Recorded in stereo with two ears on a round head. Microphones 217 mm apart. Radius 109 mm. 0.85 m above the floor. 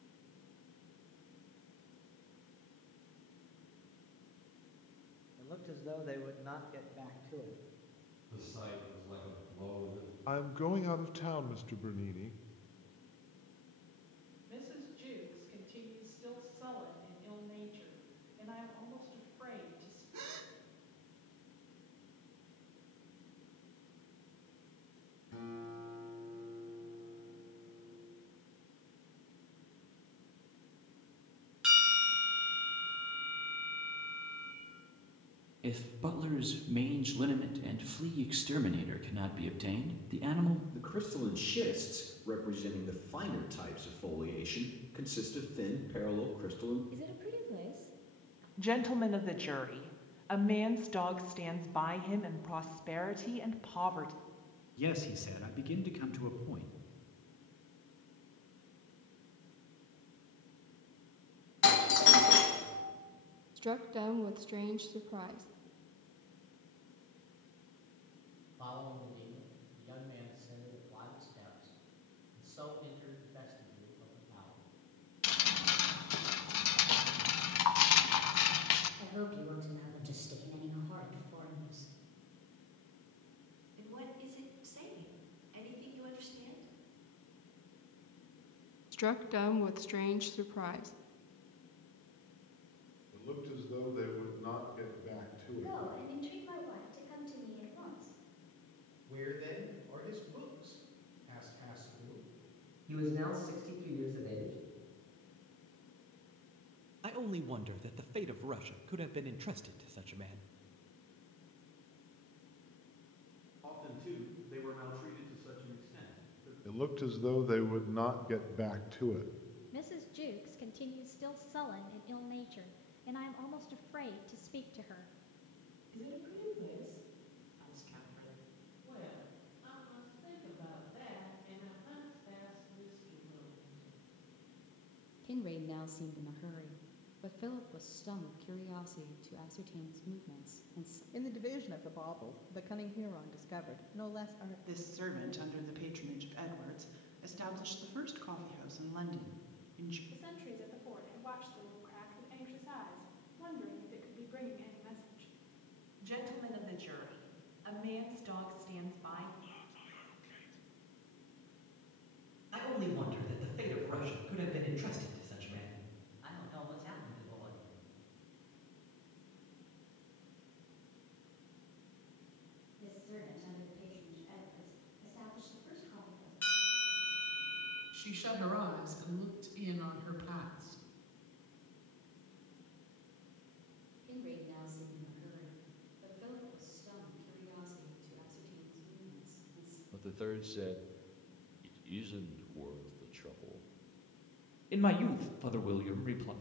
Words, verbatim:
It looked as though they would not get back to it. The sight was like a blow to the... I'm going out of town, Mister Bernini. Missus Jukes continued still sullen and ill-natured, and I am almost afraid to speak. If Butler's mange liniment and flea exterminator cannot be obtained, the animal... The crystalline schists, representing the finer types of foliation, consist of thin, parallel crystalline... Is it a pretty place? Gentlemen of the jury, a man's dog stands by him in prosperity and poverty. Yes, he said, I begin to come to a point. Struck dumb with strange surprise. Following the demon, the young man ascended a flight of steps and so entered the vestibule of the palace. I hope you won't allow them to stick in any horrid foreigners. And what is it saying? Anything you understand? Struck dumb with strange surprise. It looked as though they would not get back to it. Go and entreat my wife to come to me at once. Where, then, are his books? Asked Hassepu. He was now sixty-three years of age. I only wonder that the fate of Russia could have been entrusted to such a man. Often, too, they were maltreated to such an extent. It looked as though they would not get back to it. Missus Jukes continued still sullen and ill-natured, and I am almost afraid to speak to her. Is it a pretty place? Asked Catherine. Well, I must think about that, and I must ask Mister Wilmington. Kinraid now seemed in a hurry, but Philip was stung with curiosity to ascertain his movements. And in the division of the bauble, the cunning Huron discovered no less art. This servant, under the patronage of Edwards, established the first coffee house in London. In the sentries at the fort had watched the little craft with anxious eyes, wondering if it could be bringing any message. Gentlemen of the jury, a man's dog stands by. I only wonder that the fate of Russia could have been entrusted to such a man. I don't know what's happened to the boy. This servant, under the patronage of Edwards, established the first coffee house. She shut her eyes and looked in on her past. Kinraid now seemed in a hurry, but Philip was stung with curiosity to ascertain his movements. But the third said, "It isn't worth the trouble." In my youth, Father William replied.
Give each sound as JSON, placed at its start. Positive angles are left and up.
{"t": 5.4, "sound": "a man speaking", "side_deg": 15, "distance_m": 1.0}
{"t": 8.3, "sound": "a man speaking", "side_deg": 0, "distance_m": 5.5}
{"t": 10.3, "sound": "a man speaking", "side_deg": 25, "distance_m": 0.6}
{"t": 14.5, "sound": "a woman speaking", "side_deg": -10, "distance_m": 4.5}
{"t": 20.1, "sound": "a gasp", "side_deg": -80, "distance_m": 0.9}
{"t": 25.3, "sound": "a guitar", "side_deg": 65, "distance_m": 3.0}
{"t": 31.6, "sound": "a bell", "side_deg": -5, "distance_m": 6.0}
{"t": 35.6, "sound": "a man speaking", "side_deg": -25, "distance_m": 1.1}
{"t": 40.7, "sound": "a man speaking", "side_deg": 10, "distance_m": 1.8}
{"t": 46.9, "sound": "a woman speaking", "side_deg": -40, "distance_m": 1.1}
{"t": 48.6, "sound": "a woman speaking", "side_deg": 5, "distance_m": 0.9}
{"t": 54.8, "sound": "a man speaking", "side_deg": 70, "distance_m": 1.3}
{"t": 61.6, "sound": "a doorbell", "side_deg": 50, "distance_m": 1.4}
{"t": 63.6, "sound": "a woman speaking", "side_deg": -20, "distance_m": 0.6}
{"t": 68.6, "sound": "a man speaking", "side_deg": -15, "distance_m": 4.5}
{"t": 75.2, "sound": "dripping", "side_deg": 65, "distance_m": 0.7}
{"t": 79.0, "sound": "a woman speaking", "side_deg": -30, "distance_m": 3.0}
{"t": 83.8, "sound": "a woman speaking", "side_deg": -65, "distance_m": 3.0}
{"t": 88.9, "sound": "a woman speaking", "side_deg": 65, "distance_m": 0.7}
{"t": 93.1, "sound": "a man speaking", "side_deg": 40, "distance_m": 3.0}
{"t": 95.6, "sound": "a woman speaking", "side_deg": 20, "distance_m": 4.5}
{"t": 99.1, "sound": "a man speaking", "side_deg": -20, "distance_m": 4.5}
{"t": 102.9, "sound": "a man speaking", "side_deg": -35, "distance_m": 5.0}
{"t": 107.0, "sound": "a man speaking", "side_deg": -25, "distance_m": 0.5}
{"t": 113.6, "sound": "a man speaking", "side_deg": 5, "distance_m": 2.5}
{"t": 116.7, "sound": "a man speaking", "side_deg": 0, "distance_m": 0.7}
{"t": 119.7, "sound": "a woman speaking", "side_deg": 45, "distance_m": 0.5}
{"t": 125.9, "sound": "a woman speaking", "side_deg": -80, "distance_m": 3.5}
{"t": 128.8, "sound": "a woman speaking", "side_deg": 25, "distance_m": 4.0}
{"t": 135.2, "sound": "a woman speaking", "side_deg": 20, "distance_m": 0.7}
{"t": 141.1, "sound": "a woman speaking", "side_deg": 15, "distance_m": 0.7}
{"t": 144.7, "sound": "a woman speaking", "side_deg": -65, "distance_m": 1.6}
{"t": 150.1, "sound": "a woman speaking", "side_deg": 10, "distance_m": 3.0}
{"t": 156.0, "sound": "a woman speaking", "side_deg": -60, "distance_m": 2.0}
{"t": 159.4, "sound": "whispering", "side_deg": 30, "distance_m": 0.9}
{"t": 162.5, "sound": "a man speaking", "side_deg": -30, "distance_m": 4.5}
{"t": 166.2, "sound": "a man speaking", "side_deg": 5, "distance_m": 6.0}
{"t": 172.8, "sound": "a woman speaking", "side_deg": 25, "distance_m": 6.5}
{"t": 176.4, "sound": "a bell", "side_deg": 10, "distance_m": 4.0}
{"t": 177.9, "sound": "a woman speaking", "side_deg": -80, "distance_m": 2.5}
{"t": 184.0, "sound": "a woman speaking", "side_deg": -35, "distance_m": 4.0}
{"t": 189.9, "sound": "a man speaking", "side_deg": -5, "distance_m": 0.8}
{"t": 194.7, "sound": "a man speaking", "side_deg": 30, "distance_m": 1.1}